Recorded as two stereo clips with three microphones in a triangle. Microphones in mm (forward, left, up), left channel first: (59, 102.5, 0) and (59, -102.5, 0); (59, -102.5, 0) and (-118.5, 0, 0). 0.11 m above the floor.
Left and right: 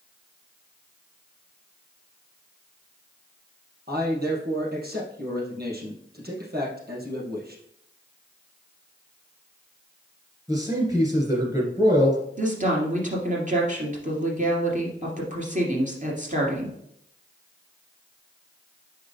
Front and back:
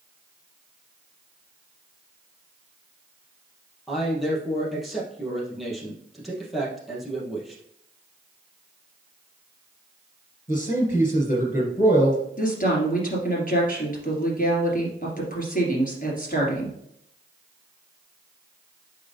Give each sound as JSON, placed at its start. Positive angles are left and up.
{"t": 3.9, "sound": "a man speaking", "azimuth_deg": -120, "distance_m": 3.0}
{"t": 10.5, "sound": "a man speaking", "azimuth_deg": -25, "distance_m": 2.0}
{"t": 12.4, "sound": "a woman speaking", "azimuth_deg": -55, "distance_m": 2.5}